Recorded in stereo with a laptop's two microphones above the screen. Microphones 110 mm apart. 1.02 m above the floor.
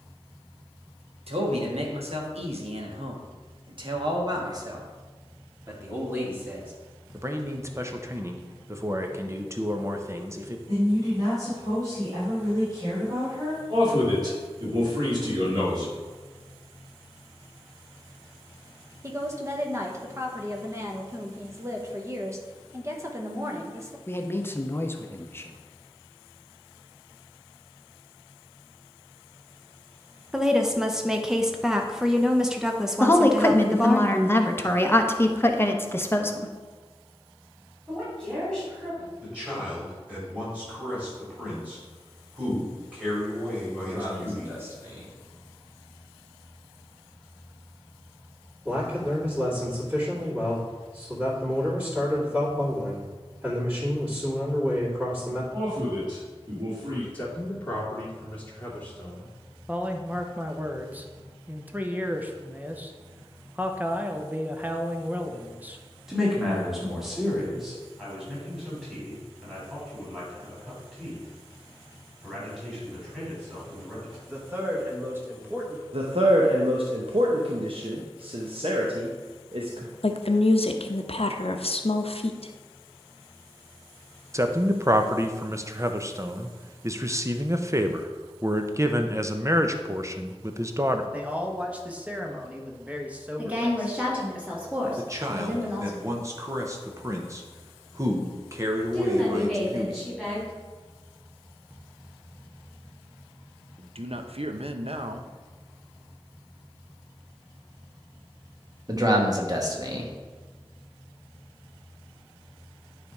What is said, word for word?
Told me to make myself easy and at home, and tell all about myself. But the old lady says, the brain needs special training before it can do two or more things. If it... Then you do not suppose he ever really cared about her? Off with it. It will freeze to your nose. He goes to bed at night, the property of the man with whom he's lived for years, and gets up in the morning. He's... We had made some noise with him, Michelle. Philetus must make haste back, for you know Mister Douglas wants him to help in the barn. The modern laboratory ought to be put at its disposal. But what cares for her? The child that once caressed the prince, who, carried away by his beauty, Black had learned his lesson sufficiently well so that the motor was started without bungling, and the machine was soon underway across the meadow. Off with it. We will free accepting the property from Mister Heatherstone. Polly, mark my words. In three years from this, Hawkeye will be a howling wilderness. To make matters more serious, I was making some tea, and I thought you would like to have a cup of tea. Her agitation betrayed itself in the register. The third and most important, the third and most important condition, sincerity, is like the music in the patter of small feet. Accepting the property from Mister Heatherstone is receiving a favor, were it given as a marriage portion with his daughter. They all watched the ceremony with very sober... The gang was shouting themselves hoarse. The child that once caressed the prince, who, carried away by its beauty... she begged. Do not fear men now. The dramas of destiny.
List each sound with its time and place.
1.3 s a man speaking: 70° right (ahead or behind), 1.6 m; by 6.7 s 20° right (ahead or behind), 2.5 m
7.1 s a man speaking: 25° right (ahead or behind), 0.9 m
10.7 s a woman speaking: 35° right (ahead or behind), 3 m
13.7 s a man speaking: 40° right (ahead or behind), 2.5 m
19.0 s a woman speaking: 25° right (ahead or behind), 0.9 m
24.1 s a man speaking: 25° left (ahead or behind), 0.7 m
30.3 s a woman speaking: 5° right (ahead or behind), 0.5 m
33.0 s a woman speaking: 20° left (ahead or behind), 0.9 m
37.9 s a woman speaking: 5° right (ahead or behind), 3.5 m
39.2 s a man speaking: 10° right (ahead or behind), 3.5 m
43.8 s a man speaking: 20° right (ahead or behind), 3 m
48.6 s a man speaking: 20° right (ahead or behind), 2.5 m
55.5 s a man speaking: 45° right (ahead or behind), 1.9 m
57.1 s a man speaking: 15° left (ahead or behind), 2.5 m
59.7 s a man speaking: 15° right (ahead or behind), 0.9 m
66.1 s a man speaking: centre (ahead or behind), 1.5 m
68.0 s a man speaking: 5° right (ahead or behind), 3 m
74.3 s a man speaking: 20° right (ahead or behind), 1.2 m
75.9 s a man speaking: 60° right (ahead or behind), 0.7 m
80.0 s a woman speaking: 65° left (ahead or behind), 0.7 m
84.3 s a man speaking: 30° right (ahead or behind), 0.7 m
91.1 s a man speaking: 15° right (ahead or behind), 0.8 m
93.4 s a woman speaking: 15° right (ahead or behind), 1.6 m
95.0 s a man speaking: 30° right (ahead or behind), 0.9 m
98.9 s a woman speaking: 5° right (ahead or behind), 3.5 m
103.8 s a man speaking: 70° right (ahead or behind), 0.7 m
108.9 s a man speaking: 35° right (ahead or behind), 1.0 m